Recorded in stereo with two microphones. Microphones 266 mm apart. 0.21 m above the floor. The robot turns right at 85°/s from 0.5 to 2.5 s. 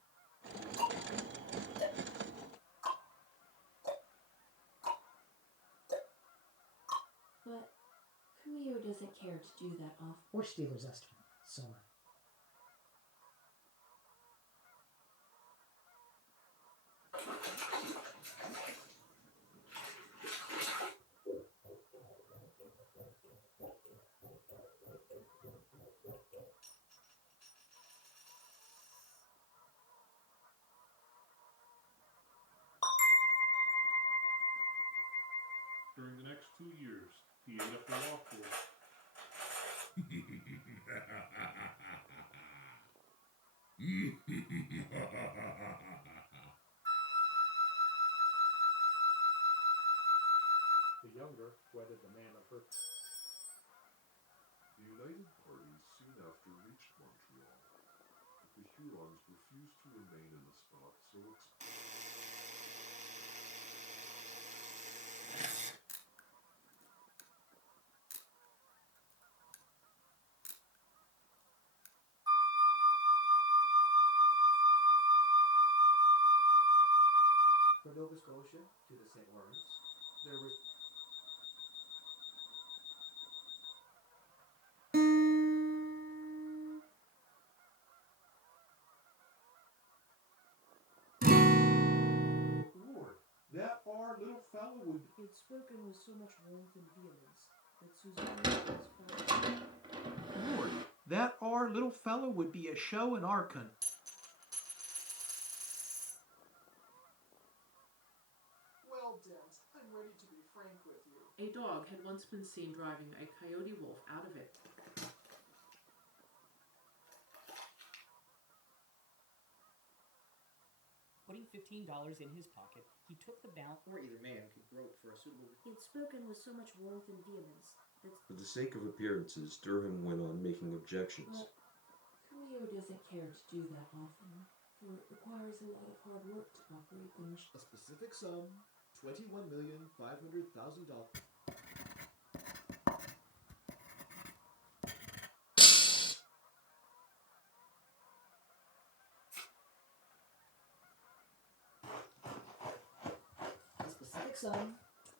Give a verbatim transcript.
But Kumio doesn't care to do that often. Or Steeler's estimate, Sora. During the next two years, he left the law force. The younger wedded the man of her. The United Parties soon after reached Montreal, but the Hurons refused to remain in the spot, so From Nova Scotia to the Saint Lawrence, there was Lord, that far little fellow would. He had spoken with so much warmth and vehemence that Suzanne was proud. Lord, that our little fellow would be a show in our country. Dent, I'm ready to be frank with you. A dog had once been seen driving a coyote wolf out of it. Putting fifteen dollars in his pocket, he took the bound. Or either man could grope for a suitable. He had spoken with so much warmth and vehemence that. For the sake of appearances, Durham went on making objections. But Kumio doesn't care to do that often, for it requires a lot of hard work to operate them. A specific sum. Twenty-one million five hundred thousand dollars. A specific sum.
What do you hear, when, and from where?
0.8 s ticking: 40° right (ahead or behind), 7.5 m; by 7.0 s 70° left (ahead or behind), 7.5 m
7.5 s a woman speaking: 55° left (ahead or behind), 6 m
10.3 s a man speaking: 5° left (ahead or behind), 2 m
17.1 s a splash: 65° left (ahead or behind), 6.5 m
21.0 s scissors: 30° left (ahead or behind), 3 m
26.6 s a dropped coin: 75° left (ahead or behind), 8.5 m
32.8 s a bell: 25° left (ahead or behind), 3.5 m
36.0 s a man speaking: 40° right (ahead or behind), 2 m
37.6 s cutlery clinking: 65° left (ahead or behind), 8 m
40.0 s laughter: 45° left (ahead or behind), 2.5 m
46.9 s a flute: 50° right (ahead or behind), 2.0 m
51.0 s a man speaking: 65° left (ahead or behind), 6.5 m
52.7 s a clink: 75° left (ahead or behind), 8 m
54.8 s a man speaking: 75° left (ahead or behind), 8 m
61.6 s a buzzer: 25° right (ahead or behind), 1.0 m
65.9 s a camera shutter: 70° left (ahead or behind), 1.1 m
72.3 s a flute: 15° right (ahead or behind), 0.9 m
77.8 s a man speaking: 70° left (ahead or behind), 6 m
79.5 s an alarm clock: 20° right (ahead or behind), 3.5 m
84.9 s a guitar: 35° right (ahead or behind), 1.6 m
91.2 s a guitar: 35° right (ahead or behind), 1.0 m
92.7 s a man speaking: 40° left (ahead or behind), 4.5 m
95.2 s a woman speaking: 35° left (ahead or behind), 3.5 m
98.2 s a sliding door: 15° right (ahead or behind), 1.3 m
100.3 s a man speaking: 5° right (ahead or behind), 1.5 m
103.8 s a dropped coin: 15° right (ahead or behind), 3.5 m
108.8 s a woman speaking: 70° left (ahead or behind), 8 m
111.4 s a woman speaking: 50° right (ahead or behind), 3 m
114.5 s a bell: 60° left (ahead or behind), 3.5 m
121.3 s a man speaking: 30° right (ahead or behind), 1.1 m
123.9 s a man speaking: 55° right (ahead or behind), 2.5 m
125.7 s a woman speaking: 45° right (ahead or behind), 3 m
128.3 s a man speaking: 50° left (ahead or behind), 2.5 m
131.3 s a woman speaking: 35° left (ahead or behind), 7 m
137.5 s a man speaking: 65° left (ahead or behind), 3 m
141.1 s writing: 45° left (ahead or behind), 0.5 m
145.6 s breaking glass: 20° left (ahead or behind), 0.7 m
149.3 s a thud: 40° left (ahead or behind), 7 m
151.8 s running footsteps: 25° left (ahead or behind), 4 m; by 154.8 s 10° left (ahead or behind), 2.5 m
153.8 s a man speaking: 50° left (ahead or behind), 4.5 m